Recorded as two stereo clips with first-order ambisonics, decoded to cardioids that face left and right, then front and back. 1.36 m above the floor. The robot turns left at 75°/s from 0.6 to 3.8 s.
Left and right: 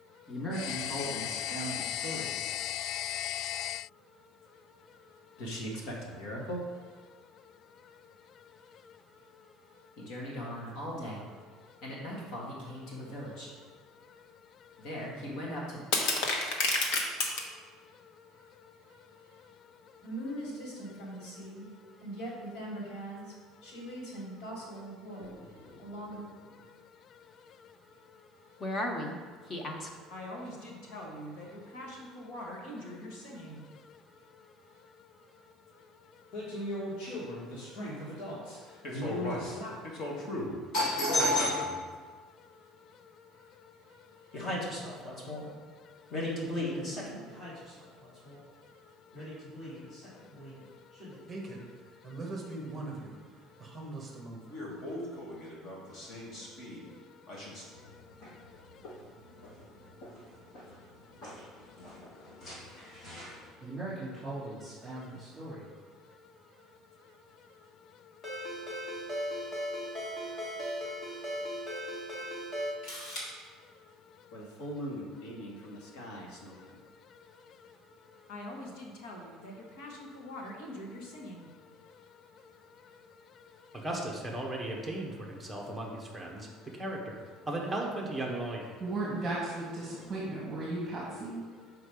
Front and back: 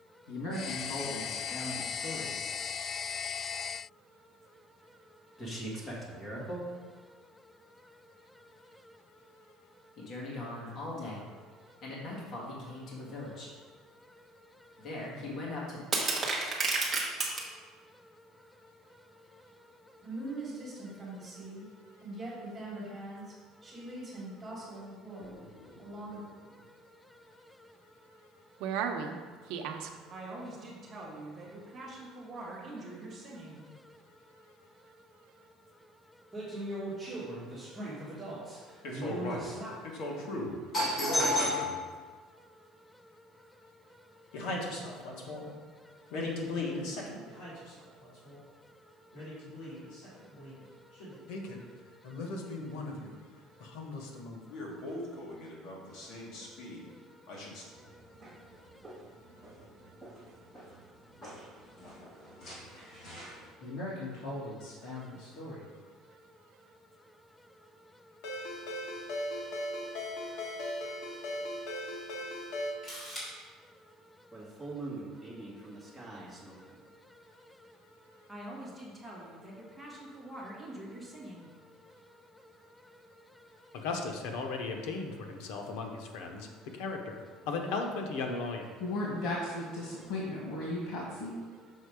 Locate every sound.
0.3 s a man speaking: 5° right, 2.0 m; by 2.4 s 135° right, 2.0 m
5.4 s a man speaking: 70° left, 1.7 m
10.0 s a man speaking: 50° left, 1.7 m
15.9 s crushing: 105° left, 1.0 m
20.0 s a woman speaking: 100° left, 3 m
25.2 s a splash: 40° left, 1.7 m
28.6 s a woman speaking: 155° left, 0.8 m
30.1 s a woman speaking: 110° left, 1.8 m
36.3 s a man speaking: 105° left, 1.6 m
38.8 s a man speaking: 40° left, 1.6 m
40.7 s a doorbell: 60° left, 2.0 m
44.3 s a man speaking: 30° left, 1.7 m
47.2 s a man speaking: 25° left, 2.5 m
51.3 s a man speaking: 10° right, 1.3 m
54.5 s a man speaking: 35° left, 1.8 m
57.7 s footsteps: 105° left, 3 m; by 63.5 s 30° left, 3 m
63.6 s a man speaking: 15° right, 2.5 m
68.2 s a ringtone: 25° left, 1.1 m
72.8 s a camera shutter: 65° left, 3.5 m
74.3 s a man speaking: 85° left, 1.8 m
78.3 s a woman speaking: 85° left, 1.5 m
83.7 s a man speaking: straight ahead, 0.9 m
88.8 s a woman speaking: 15° right, 1.5 m